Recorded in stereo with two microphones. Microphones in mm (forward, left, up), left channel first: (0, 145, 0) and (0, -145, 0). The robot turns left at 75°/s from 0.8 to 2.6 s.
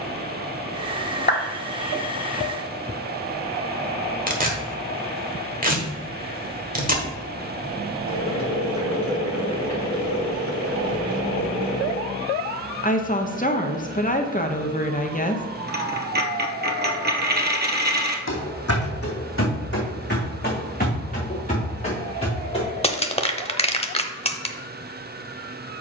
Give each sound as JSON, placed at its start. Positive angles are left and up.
{"t": 1.3, "sound": "a clap", "side_deg": 35, "distance_m": 1.9}
{"t": 4.3, "sound": "tearing paper", "side_deg": -30, "distance_m": 1.4}
{"t": 8.1, "sound": "boiling", "side_deg": 70, "distance_m": 2.0}
{"t": 12.8, "sound": "a woman speaking", "side_deg": 30, "distance_m": 0.7}
{"t": 15.7, "sound": "a dropped coin", "side_deg": -35, "distance_m": 1.0}
{"t": 18.3, "sound": "running footsteps", "side_deg": 65, "distance_m": 2.5}
{"t": 22.8, "sound": "crushing", "side_deg": 20, "distance_m": 0.6}